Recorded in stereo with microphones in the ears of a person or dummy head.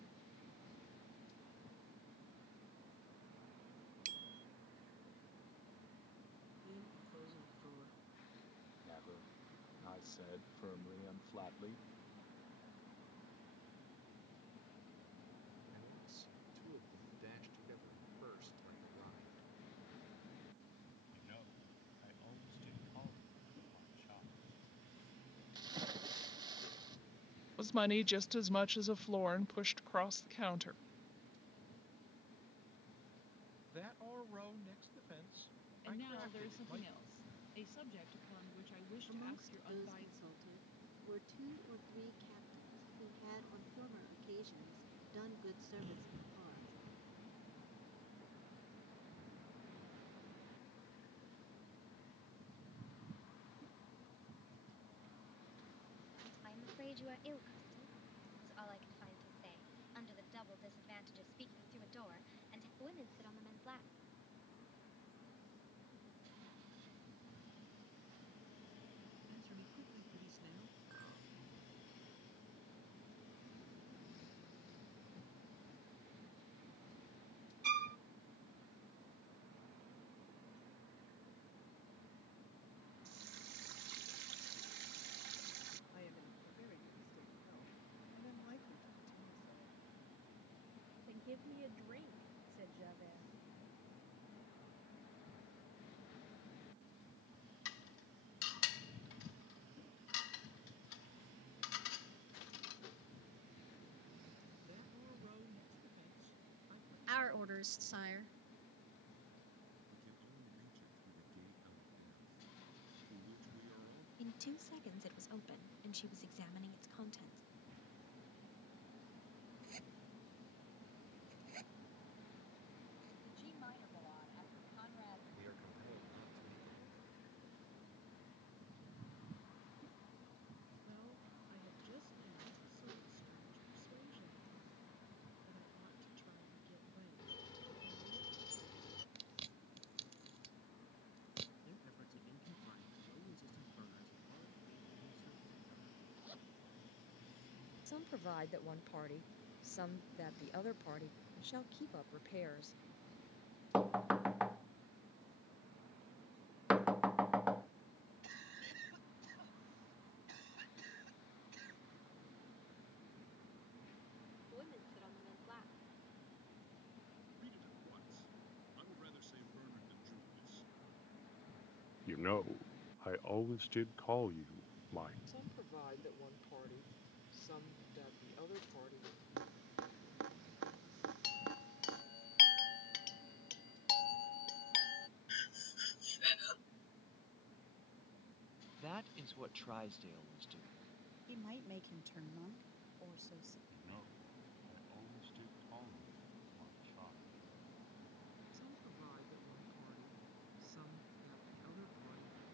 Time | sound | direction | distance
4.0 | a bicycle bell | 40° right (ahead or behind) | ?
6.7 | a drawer | 30° right (ahead or behind) | ?
8.8 | a man speaking | 15° left (ahead or behind) | ?
15.7 | a man speaking | 80° right | ?
21.1 | a man speaking | 40° left (ahead or behind) | ?
25.6 | a splash | 15° right (ahead or behind) | ?
27.6 | a woman speaking | 5° left (ahead or behind) | ?
33.7 | a man speaking | 5° right (ahead or behind) | ?
35.8 | a woman speaking | 35° left (ahead or behind) | ?
39.1 | a woman speaking | 75° right (ahead or behind) | ?
45.7 | a crack | 40° right (ahead or behind) | ?
56.4 | a woman speaking | 5° left (ahead or behind) | ?
62.8 | a woman speaking | centre (ahead or behind) | ?
69.3 | a man speaking | 55° right (ahead or behind) | ?
70.9 | a clink | 80° right | ?
77.6 | a violin | 60° right (ahead or behind) | ?
83.0 | a running tap | 60° right (ahead or behind) | ?
85.9 | a woman speaking | 55° left (ahead or behind) | ?
91.1 | a woman speaking | 55° right (ahead or behind) | ?
97.7 | dishes clattering | 75° left (ahead or behind) | ?
104.6 | a man speaking | 40° right (ahead or behind) | ?
107.1 | a woman speaking | 70° right (ahead or behind) | ?
109.9 | a man speaking | 70° right (ahead or behind) | ?
114.2 | a woman speaking | 85° left | ?
119.6 | a zipper | 50° right (ahead or behind) | ?
123.2 | a woman speaking | 25° left (ahead or behind) | ?
125.3 | a man speaking | 80° right | ?
130.8 | a woman speaking | 50° right (ahead or behind) | ?
137.2 | a squeak | 30° left (ahead or behind) | ?
139.2 | chewing | 25° right (ahead or behind) | ?
141.7 | a man speaking | 40° left (ahead or behind) | ?
146.2 | a zipper | 10° right (ahead or behind) | ?
147.9 | a woman speaking | 45° left (ahead or behind) | ?
153.7 | knocking | 5° right (ahead or behind) | ?
158.2 | a cough | 60° right (ahead or behind) | ?
164.5 | a woman speaking | 5° right (ahead or behind) | ?
167.4 | a man speaking | 65° right (ahead or behind) | ?
172.1 | a man speaking | 10° left (ahead or behind) | ?
175.3 | a woman speaking | 55° left (ahead or behind) | ?
179.4 | dripping | 60° right (ahead or behind) | ?
181.2 | a chime | 60° left (ahead or behind) | ?
185.3 | breathing | 35° left (ahead or behind) | ?
188.8 | a man speaking | centre (ahead or behind) | ?
191.3 | a woman speaking | 20° right (ahead or behind) | ?
193.7 | a man speaking | 35° right (ahead or behind) | ?
198.5 | a woman speaking | 65° right (ahead or behind) | ?